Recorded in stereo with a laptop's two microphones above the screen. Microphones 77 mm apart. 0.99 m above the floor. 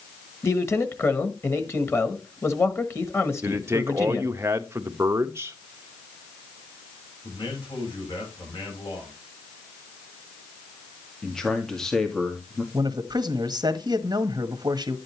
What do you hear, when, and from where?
0.4 s a man speaking: 30° left (ahead or behind), 1.0 m
3.4 s a man speaking: 30° right (ahead or behind), 1.3 m
7.2 s a man speaking: 65° left (ahead or behind), 7 m
11.2 s a man speaking: 5° left (ahead or behind), 1.9 m
12.7 s a man speaking: 55° right (ahead or behind), 1.4 m